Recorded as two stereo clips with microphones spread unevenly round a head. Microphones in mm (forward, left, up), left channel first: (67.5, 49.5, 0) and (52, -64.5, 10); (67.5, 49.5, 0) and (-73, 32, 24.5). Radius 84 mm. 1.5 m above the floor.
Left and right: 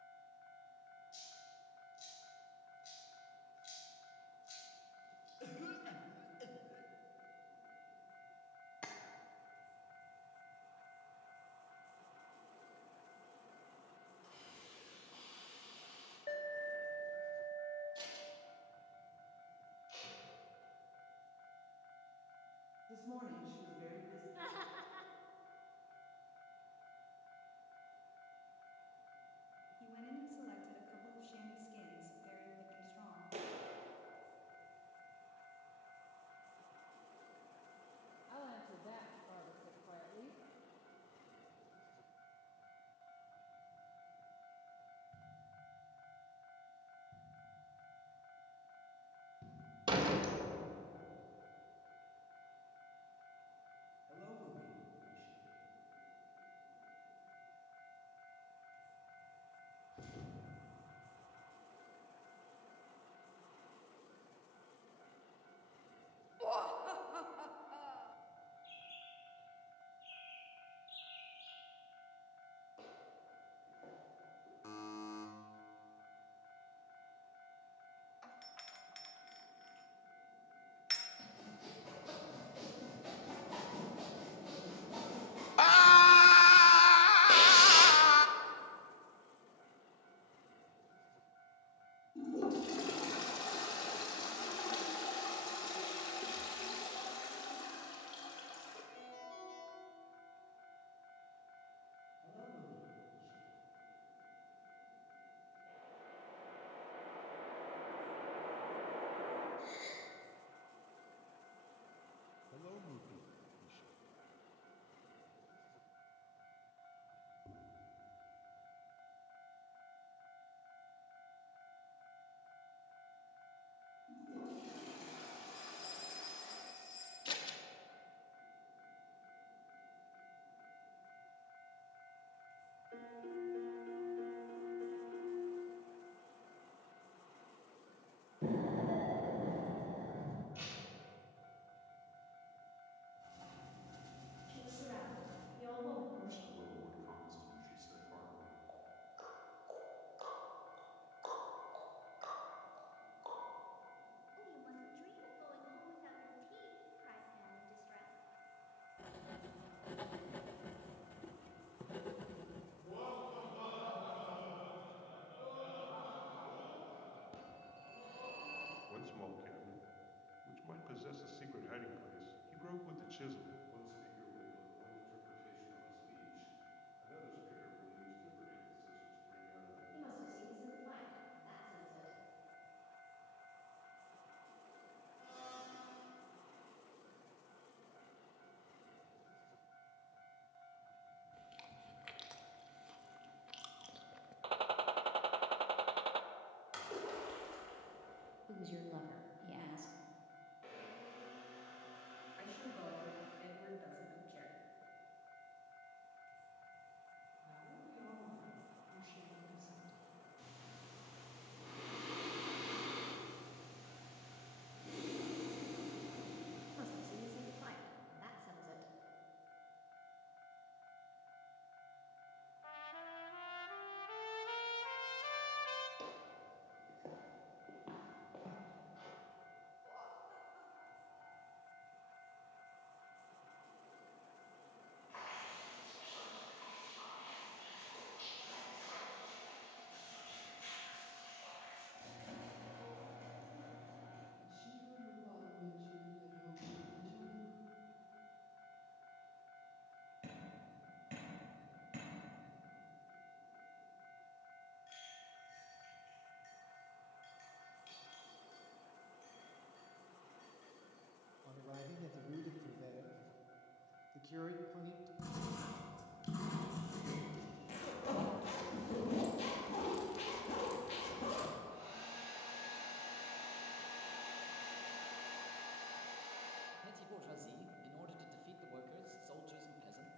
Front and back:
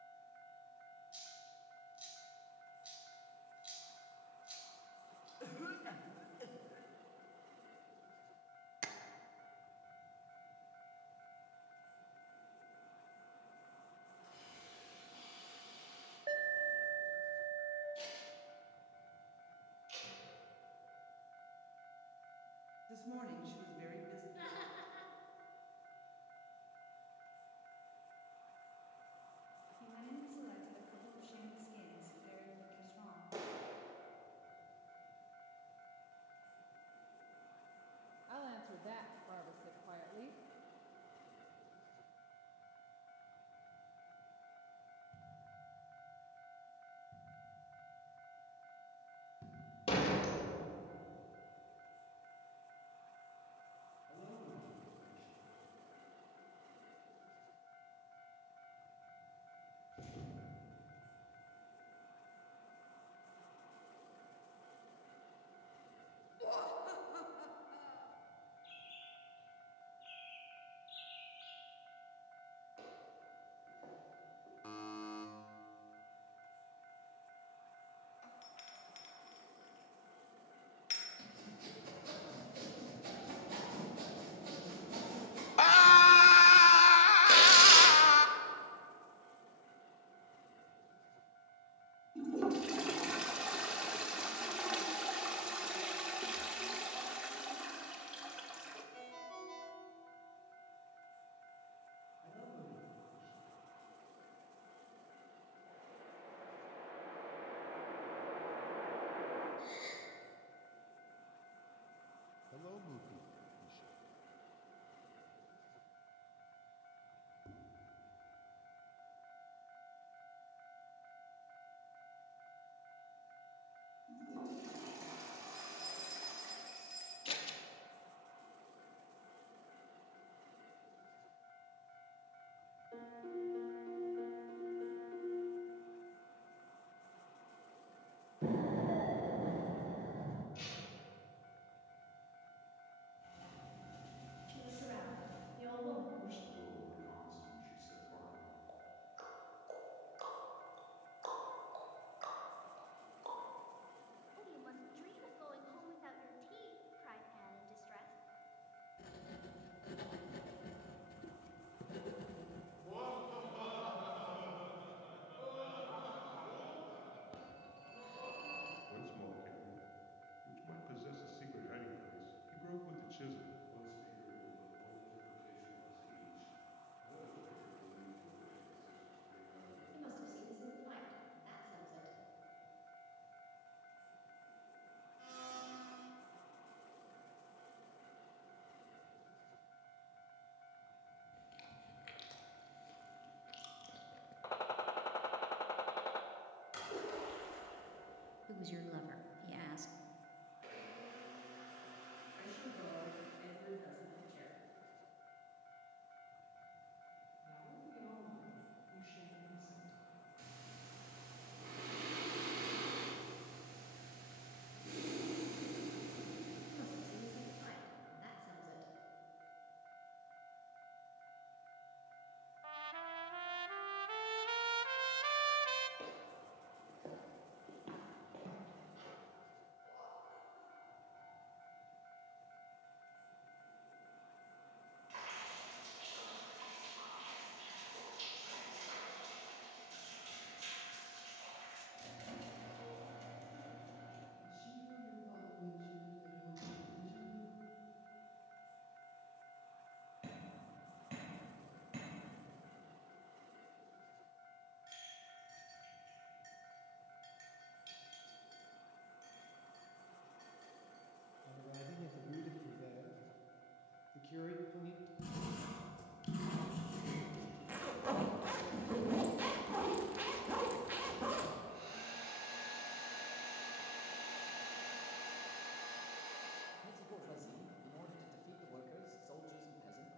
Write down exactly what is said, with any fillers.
This morning, she was very busy. He went in and selected a couple of chamois skins, very looking strong. I'll answer that, Barbara said quietly. Hello, Alicia. Hello, Mookie, Isha. She looked around. We're still a little consumed, she said hardly. Oh, you mustn't dream of going home without your tea, cried Anne in distress. One small cabinet, which might possess a secret hiding place, he broke with a chisel. One speaker will put one interpretation on a speech. Another speaker will use different emphasis to bring out a... You must have seen the simple fact. That settles it. Who was your lover? He asked. Aisha Bard, Edward doesn't object. Now won't we all know who showed up this time? You must have seen the simple fact. That settles it. The shiver in your body means you'll be at home in time. On arriving at the Rue de Crivet, the curate pointed... Petit bourgeoisie, in order to defeat the workers, soldiers, and peasants,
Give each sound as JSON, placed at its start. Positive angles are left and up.
{"t": 1.1, "sound": "a dropped coin", "azimuth_deg": 110, "distance_m": 3.5}
{"t": 5.4, "sound": "a cough", "azimuth_deg": 80, "distance_m": 1.5}
{"t": 8.8, "sound": "tapping", "azimuth_deg": 165, "distance_m": 0.9}
{"t": 14.2, "sound": "a hiss", "azimuth_deg": 0, "distance_m": 5.0}
{"t": 16.3, "sound": "an alarm", "azimuth_deg": 130, "distance_m": 1.0}
{"t": 17.9, "sound": "scissors", "azimuth_deg": -50, "distance_m": 3.5}
{"t": 19.9, "sound": "tape being pulled", "azimuth_deg": 150, "distance_m": 2.5}
{"t": 22.9, "sound": "a woman speaking", "azimuth_deg": -165, "distance_m": 2.0}
{"t": 24.4, "sound": "laughter", "azimuth_deg": -25, "distance_m": 1.7}
{"t": 29.8, "sound": "a woman speaking", "azimuth_deg": 55, "distance_m": 2.5}
{"t": 33.3, "sound": "a clap", "azimuth_deg": -110, "distance_m": 1.0}
{"t": 38.3, "sound": "a woman speaking", "azimuth_deg": 140, "distance_m": 0.6}
{"t": 45.1, "sound": "a thud", "azimuth_deg": 120, "distance_m": 2.5}
{"t": 49.9, "sound": "a door slam", "azimuth_deg": -55, "distance_m": 1.8}
{"t": 54.1, "sound": "a man speaking", "azimuth_deg": -30, "distance_m": 3.5}
{"t": 59.9, "sound": "a thud", "azimuth_deg": 50, "distance_m": 1.7}
{"t": 66.4, "sound": "laughter", "azimuth_deg": -20, "distance_m": 0.8}
{"t": 68.6, "sound": "a bird", "azimuth_deg": 15, "distance_m": 3.5}
{"t": 72.8, "sound": "footsteps", "azimuth_deg": 150, "distance_m": 5.0}
{"t": 74.6, "sound": "a buzzer", "azimuth_deg": 95, "distance_m": 1.1}
{"t": 78.2, "sound": "a doorbell", "azimuth_deg": 0, "distance_m": 1.2}
{"t": 81.2, "sound": "sawing", "azimuth_deg": 175, "distance_m": 2.5}
{"t": 85.6, "sound": "a scream", "azimuth_deg": 50, "distance_m": 0.6}
{"t": 87.3, "sound": "tearing paper", "azimuth_deg": 180, "distance_m": 3.0}
{"t": 92.2, "sound": "a toilet flushing", "azimuth_deg": 120, "distance_m": 1.3}
{"t": 98.9, "sound": "a ringtone", "azimuth_deg": 110, "distance_m": 2.0}
{"t": 102.2, "sound": "a man speaking", "azimuth_deg": 50, "distance_m": 3.5}
{"t": 105.7, "sound": "a whoosh", "azimuth_deg": -105, "distance_m": 3.0}
{"t": 109.6, "sound": "a gasp", "azimuth_deg": 60, "distance_m": 2.5}
{"t": 112.5, "sound": "a man speaking", "azimuth_deg": 60, "distance_m": 0.7}
{"t": 117.5, "sound": "tapping", "azimuth_deg": 140, "distance_m": 2.0}
{"t": 124.1, "sound": "a toilet flushing", "azimuth_deg": 130, "distance_m": 2.5}
{"t": 125.5, "sound": "keys jangling", "azimuth_deg": 100, "distance_m": 3.5}
{"t": 127.2, "sound": "scissors", "azimuth_deg": 50, "distance_m": 1.3}
{"t": 132.9, "sound": "a piano", "azimuth_deg": -110, "distance_m": 1.0}
{"t": 138.4, "sound": "an explosion", "azimuth_deg": -130, "distance_m": 0.9}
{"t": 140.6, "sound": "tape being pulled", "azimuth_deg": -25, "distance_m": 5.0}
{"t": 143.2, "sound": "writing", "azimuth_deg": -50, "distance_m": 2.5}
{"t": 144.5, "sound": "a woman speaking", "azimuth_deg": 170, "distance_m": 3.5}
{"t": 146.2, "sound": "a man speaking", "azimuth_deg": -45, "distance_m": 3.5}
{"t": 148.7, "sound": "ticking", "azimuth_deg": -145, "distance_m": 2.5}
{"t": 154.4, "sound": "a woman speaking", "azimuth_deg": 95, "distance_m": 1.6}
{"t": 159.0, "sound": "writing", "azimuth_deg": 5, "distance_m": 1.0}
{"t": 162.8, "sound": "laughter", "azimuth_deg": 95, "distance_m": 5.5}
{"t": 167.3, "sound": "a phone ringing", "azimuth_deg": -130, "distance_m": 1.3}
{"t": 168.9, "sound": "a man speaking", "azimuth_deg": -5, "distance_m": 1.6}
{"t": 173.7, "sound": "a man speaking", "azimuth_deg": -5, "distance_m": 5.5}
{"t": 179.9, "sound": "a woman speaking", "azimuth_deg": 155, "distance_m": 4.5}
{"t": 185.2, "sound": "a blender", "azimuth_deg": 165, "distance_m": 1.4}
{"t": 191.3, "sound": "chewing", "azimuth_deg": -20, "distance_m": 1.2}
{"t": 194.4, "sound": "a gunshot", "azimuth_deg": -60, "distance_m": 0.5}
{"t": 196.7, "sound": "a splash", "azimuth_deg": -20, "distance_m": 4.5}
{"t": 198.5, "sound": "a woman speaking", "azimuth_deg": -155, "distance_m": 1.1}
{"t": 200.6, "sound": "a blender", "azimuth_deg": 165, "distance_m": 2.5}
{"t": 202.4, "sound": "a woman speaking", "azimuth_deg": 5, "distance_m": 4.0}
{"t": 207.4, "sound": "a woman speaking", "azimuth_deg": -55, "distance_m": 3.5}
{"t": 210.4, "sound": "breathing", "azimuth_deg": 175, "distance_m": 2.0}
{"t": 216.7, "sound": "a woman speaking", "azimuth_deg": -30, "distance_m": 1.8}
{"t": 222.6, "sound": "a trumpet", "azimuth_deg": 145, "distance_m": 0.5}
{"t": 226.0, "sound": "footsteps", "azimuth_deg": -75, "distance_m": 2.0}
{"t": 229.8, "sound": "laughter", "azimuth_deg": -25, "distance_m": 1.8}
{"t": 235.1, "sound": "dripping", "azimuth_deg": 165, "distance_m": 2.5}
{"t": 241.9, "sound": "a squeak", "azimuth_deg": -165, "distance_m": 2.0}
{"t": 244.4, "sound": "a woman speaking", "azimuth_deg": -5, "distance_m": 3.5}
{"t": 246.6, "sound": "a camera shutter", "azimuth_deg": 130, "distance_m": 1.7}
{"t": 250.2, "sound": "hammering", "azimuth_deg": -125, "distance_m": 4.0}
{"t": 254.9, "sound": "a clink", "azimuth_deg": 130, "distance_m": 3.0}
{"t": 261.4, "sound": "a man speaking", "azimuth_deg": -40, "distance_m": 1.3}
{"t": 265.2, "sound": "writing", "azimuth_deg": 25, "distance_m": 2.5}
{"t": 267.3, "sound": "a zipper", "azimuth_deg": 120, "distance_m": 1.3}
{"t": 271.6, "sound": "a hair dryer", "azimuth_deg": -175, "distance_m": 3.5}
{"t": 276.7, "sound": "a man speaking", "azimuth_deg": -70, "distance_m": 1.2}